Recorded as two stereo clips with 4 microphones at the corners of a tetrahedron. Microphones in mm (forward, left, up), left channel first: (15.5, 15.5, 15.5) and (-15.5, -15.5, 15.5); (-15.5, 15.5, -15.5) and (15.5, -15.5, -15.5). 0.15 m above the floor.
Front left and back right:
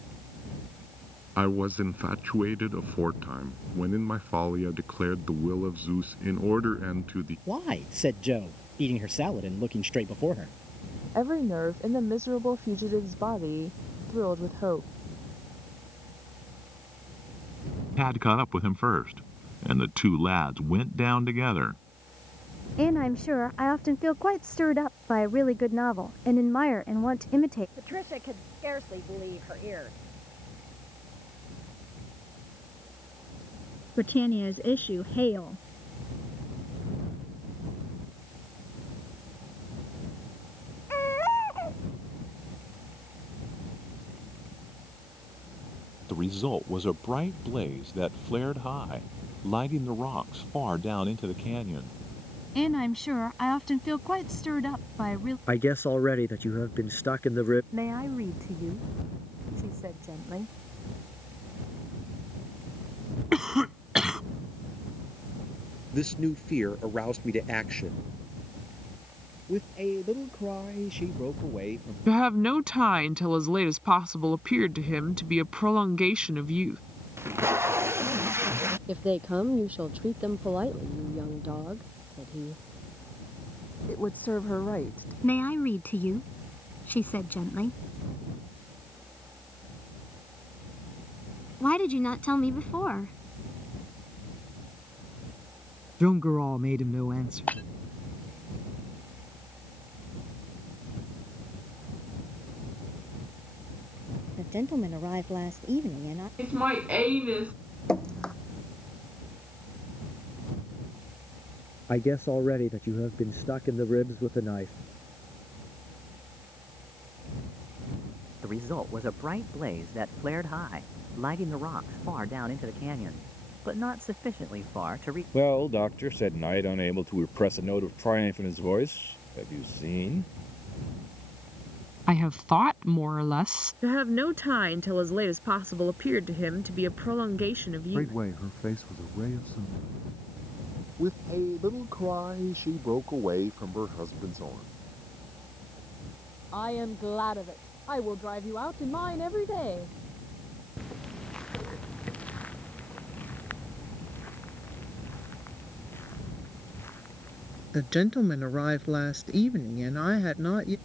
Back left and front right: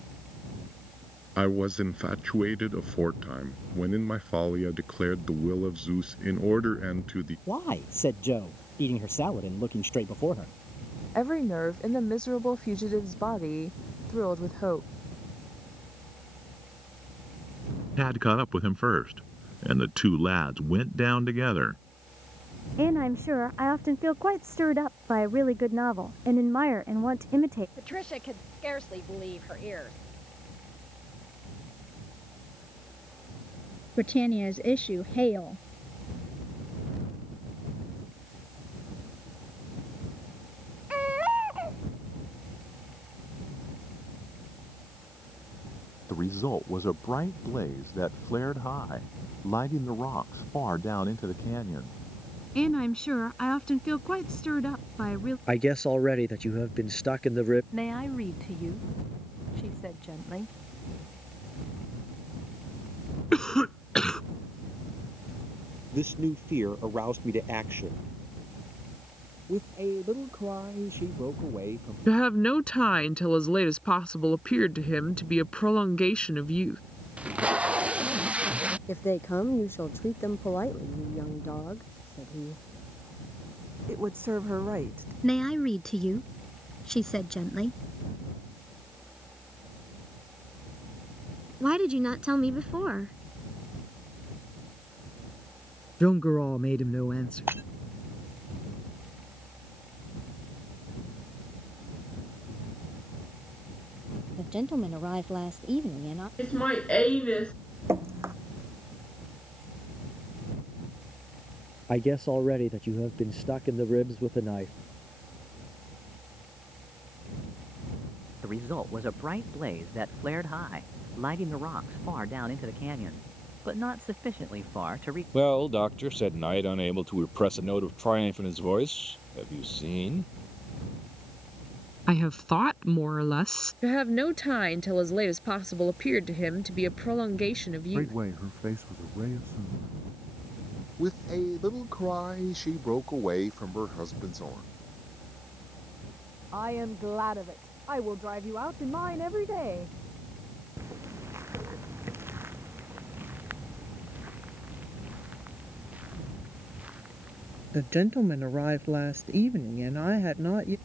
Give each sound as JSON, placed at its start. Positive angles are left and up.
{"t": 1.4, "sound": "a man speaking", "azimuth_deg": -105}
{"t": 7.5, "sound": "a man speaking", "azimuth_deg": 155}
{"t": 11.2, "sound": "a woman speaking", "azimuth_deg": -155}
{"t": 18.0, "sound": "a man speaking", "azimuth_deg": -100}
{"t": 22.8, "sound": "a woman speaking", "azimuth_deg": -25}
{"t": 27.8, "sound": "a woman speaking", "azimuth_deg": -155}
{"t": 34.0, "sound": "a woman speaking", "azimuth_deg": 80}
{"t": 40.9, "sound": "a baby crying", "azimuth_deg": 15}
{"t": 46.1, "sound": "a man speaking", "azimuth_deg": 140}
{"t": 52.5, "sound": "a woman speaking", "azimuth_deg": 115}
{"t": 55.5, "sound": "a man speaking", "azimuth_deg": 60}
{"t": 57.7, "sound": "a woman speaking", "azimuth_deg": -145}
{"t": 63.3, "sound": "a cough", "azimuth_deg": 175}
{"t": 65.9, "sound": "a man speaking", "azimuth_deg": -25}
{"t": 69.5, "sound": "a man speaking", "azimuth_deg": -55}
{"t": 72.1, "sound": "a woman speaking", "azimuth_deg": 175}
{"t": 77.2, "sound": "tape being pulled", "azimuth_deg": -110}
{"t": 78.9, "sound": "a woman speaking", "azimuth_deg": 165}
{"t": 83.9, "sound": "a woman speaking", "azimuth_deg": -5}
{"t": 85.2, "sound": "a woman speaking", "azimuth_deg": 60}
{"t": 91.6, "sound": "a woman speaking", "azimuth_deg": 10}
{"t": 96.0, "sound": "a man speaking", "azimuth_deg": 175}
{"t": 97.5, "sound": "breaking glass", "azimuth_deg": -10}
{"t": 104.4, "sound": "a woman speaking", "azimuth_deg": -115}
{"t": 106.4, "sound": "laughter", "azimuth_deg": -175}
{"t": 107.9, "sound": "dripping", "azimuth_deg": -25}
{"t": 111.9, "sound": "a man speaking", "azimuth_deg": 55}
{"t": 118.4, "sound": "a man speaking", "azimuth_deg": -95}
{"t": 125.3, "sound": "a man speaking", "azimuth_deg": 55}
{"t": 132.1, "sound": "a woman speaking", "azimuth_deg": -165}
{"t": 133.8, "sound": "a woman speaking", "azimuth_deg": -145}
{"t": 137.9, "sound": "a man speaking", "azimuth_deg": -10}
{"t": 141.0, "sound": "a man speaking", "azimuth_deg": -135}
{"t": 146.5, "sound": "a woman speaking", "azimuth_deg": -10}
{"t": 150.8, "sound": "footsteps", "azimuth_deg": -40}
{"t": 157.7, "sound": "a woman speaking", "azimuth_deg": -50}